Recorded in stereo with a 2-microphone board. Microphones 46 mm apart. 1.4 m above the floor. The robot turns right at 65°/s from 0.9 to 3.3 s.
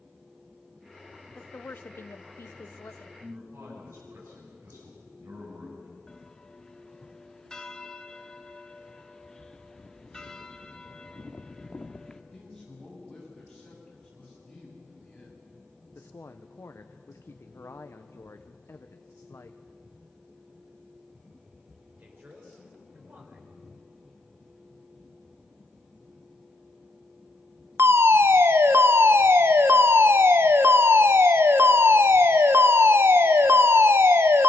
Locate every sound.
1.4 s a woman speaking: 20° left, 0.9 m; by 3.1 s 130° left, 0.9 m
3.2 s a man speaking: 80° right, 9 m; by 6.0 s 90° right, 9 m
6.1 s a bell: 15° left (ahead or behind), 1.4 m
12.3 s a man speaking: 15° left (ahead or behind), 8 m
15.9 s a woman speaking: 70° left (ahead or behind), 1.1 m
22.0 s a man speaking: 40° right (ahead or behind), 4.5 m
27.8 s a fire alarm: 60° right (ahead or behind), 1.3 m